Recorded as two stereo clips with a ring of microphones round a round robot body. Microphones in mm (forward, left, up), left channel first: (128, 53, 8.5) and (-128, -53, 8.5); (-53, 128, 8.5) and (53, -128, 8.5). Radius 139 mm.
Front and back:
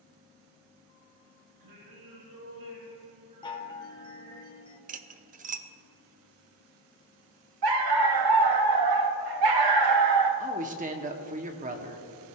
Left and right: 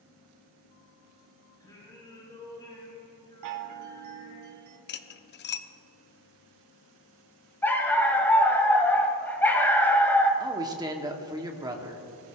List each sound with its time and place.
1.6 s singing: 170° right, 4.5 m
3.4 s a chime: 50° right, 1.0 m
4.9 s cutlery clinking: 150° left, 0.6 m
7.6 s a dog barking: 165° right, 1.3 m
10.4 s a woman speaking: 130° right, 1.1 m